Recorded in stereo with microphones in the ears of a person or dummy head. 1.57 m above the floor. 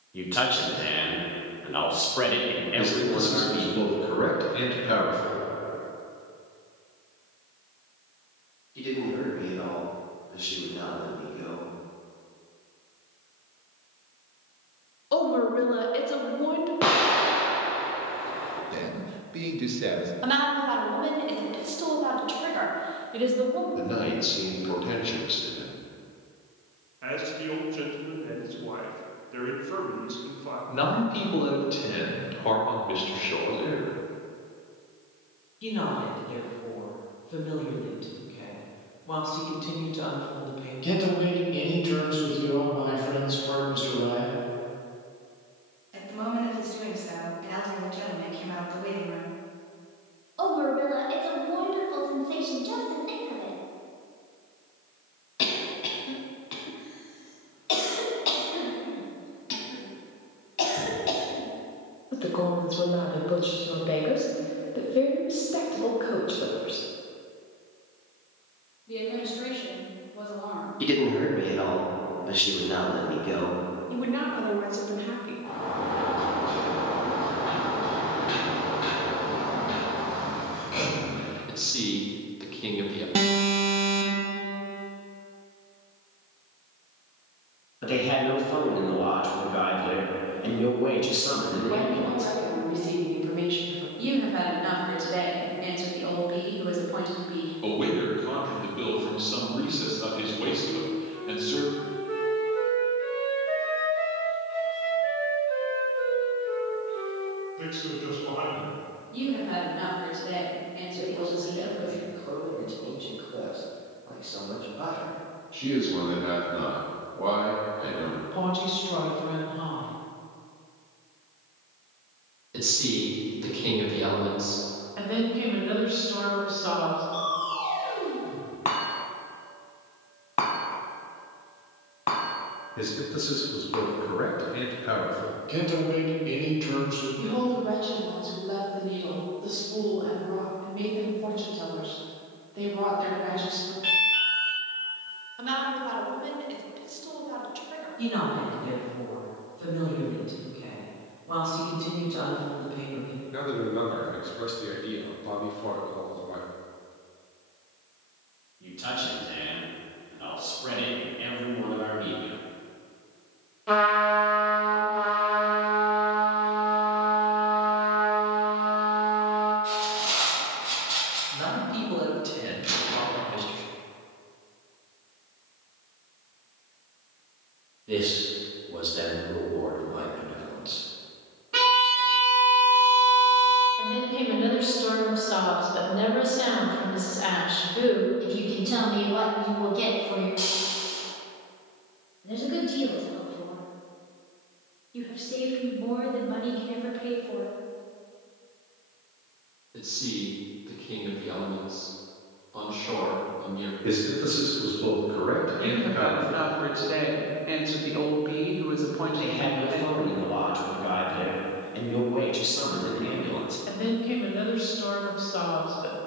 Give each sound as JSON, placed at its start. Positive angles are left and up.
{"t": 0.1, "sound": "a man speaking", "side_deg": 15, "distance_m": 0.6}
{"t": 2.8, "sound": "a man speaking", "side_deg": 35, "distance_m": 1.4}
{"t": 8.8, "sound": "a man speaking", "side_deg": 20, "distance_m": 1.8}
{"t": 15.1, "sound": "a woman speaking", "side_deg": 50, "distance_m": 0.6}
{"t": 16.8, "sound": "an explosion", "side_deg": 10, "distance_m": 0.7}
{"t": 18.7, "sound": "a man speaking", "side_deg": -60, "distance_m": 0.5}
{"t": 20.2, "sound": "a woman speaking", "side_deg": -35, "distance_m": 0.7}
{"t": 23.8, "sound": "a man speaking", "side_deg": 30, "distance_m": 0.7}
{"t": 27.0, "sound": "a man speaking", "side_deg": -80, "distance_m": 0.9}
{"t": 30.7, "sound": "a man speaking", "side_deg": 35, "distance_m": 0.8}
{"t": 35.6, "sound": "a woman speaking", "side_deg": 40, "distance_m": 1.2}
{"t": 40.8, "sound": "a man speaking", "side_deg": 25, "distance_m": 1.3}
{"t": 45.9, "sound": "a woman speaking", "side_deg": -60, "distance_m": 1.7}
{"t": 50.4, "sound": "a woman speaking", "side_deg": -30, "distance_m": 1.0}
{"t": 55.4, "sound": "a cough", "side_deg": 70, "distance_m": 0.7}
{"t": 62.1, "sound": "a woman speaking", "side_deg": 35, "distance_m": 0.6}
{"t": 68.9, "sound": "a woman speaking", "side_deg": 35, "distance_m": 1.0}
{"t": 70.8, "sound": "a man speaking", "side_deg": 10, "distance_m": 0.8}
{"t": 73.9, "sound": "a woman speaking", "side_deg": -15, "distance_m": 0.8}
{"t": 75.4, "sound": "a sliding door", "side_deg": 35, "distance_m": 1.1}
{"t": 81.5, "sound": "a man speaking", "side_deg": 0, "distance_m": 0.8}
{"t": 83.2, "sound": "an alarm", "side_deg": -35, "distance_m": 0.5}
{"t": 87.8, "sound": "a man speaking", "side_deg": 40, "distance_m": 1.7}
{"t": 91.7, "sound": "a woman speaking", "side_deg": -55, "distance_m": 1.1}
{"t": 94.0, "sound": "a woman speaking", "side_deg": -55, "distance_m": 0.8}
{"t": 97.6, "sound": "a man speaking", "side_deg": -5, "distance_m": 0.8}
{"t": 100.7, "sound": "a flute", "side_deg": 5, "distance_m": 1.0}
{"t": 107.6, "sound": "a man speaking", "side_deg": -65, "distance_m": 1.8}
{"t": 109.1, "sound": "a woman speaking", "side_deg": -45, "distance_m": 0.9}
{"t": 111.0, "sound": "a man speaking", "side_deg": -30, "distance_m": 0.6}
{"t": 115.5, "sound": "a man speaking", "side_deg": -25, "distance_m": 1.3}
{"t": 118.3, "sound": "a woman speaking", "side_deg": 35, "distance_m": 1.1}
{"t": 122.5, "sound": "a man speaking", "side_deg": -60, "distance_m": 2.0}
{"t": 125.0, "sound": "a woman speaking", "side_deg": -10, "distance_m": 0.7}
{"t": 127.1, "sound": "crushing", "side_deg": 35, "distance_m": 1.2}
{"t": 128.7, "sound": "a chime", "side_deg": 40, "distance_m": 0.6}
{"t": 132.8, "sound": "a man speaking", "side_deg": 70, "distance_m": 0.6}
{"t": 135.5, "sound": "a man speaking", "side_deg": -25, "distance_m": 1.2}
{"t": 137.2, "sound": "a woman speaking", "side_deg": -25, "distance_m": 0.9}
{"t": 143.8, "sound": "an alarm", "side_deg": -55, "distance_m": 1.3}
{"t": 145.4, "sound": "a woman speaking", "side_deg": -45, "distance_m": 0.9}
{"t": 148.0, "sound": "a woman speaking", "side_deg": -45, "distance_m": 1.5}
{"t": 153.3, "sound": "a man speaking", "side_deg": 60, "distance_m": 0.8}
{"t": 158.6, "sound": "a man speaking", "side_deg": -20, "distance_m": 1.6}
{"t": 163.7, "sound": "a trumpet", "side_deg": 5, "distance_m": 0.7}
{"t": 169.6, "sound": "cutlery clinking", "side_deg": -10, "distance_m": 1.3}
{"t": 171.3, "sound": "a man speaking", "side_deg": -70, "distance_m": 1.0}
{"t": 172.6, "sound": "a gunshot", "side_deg": -70, "distance_m": 0.8}
{"t": 177.9, "sound": "a man speaking", "side_deg": -45, "distance_m": 1.1}
{"t": 181.5, "sound": "a violin", "side_deg": -75, "distance_m": 1.1}
{"t": 183.8, "sound": "a woman speaking", "side_deg": 40, "distance_m": 0.6}
{"t": 188.2, "sound": "a woman speaking", "side_deg": -30, "distance_m": 1.8}
{"t": 190.4, "sound": "frying", "side_deg": 20, "distance_m": 1.1}
{"t": 192.2, "sound": "a woman speaking", "side_deg": 35, "distance_m": 1.5}
{"t": 194.9, "sound": "a woman speaking", "side_deg": 5, "distance_m": 1.3}
{"t": 199.7, "sound": "a man speaking", "side_deg": -15, "distance_m": 1.2}
{"t": 203.8, "sound": "a man speaking", "side_deg": -40, "distance_m": 1.0}
{"t": 205.6, "sound": "a woman speaking", "side_deg": -10, "distance_m": 0.6}
{"t": 209.1, "sound": "a man speaking", "side_deg": 40, "distance_m": 1.3}
{"t": 213.7, "sound": "a woman speaking", "side_deg": 45, "distance_m": 0.6}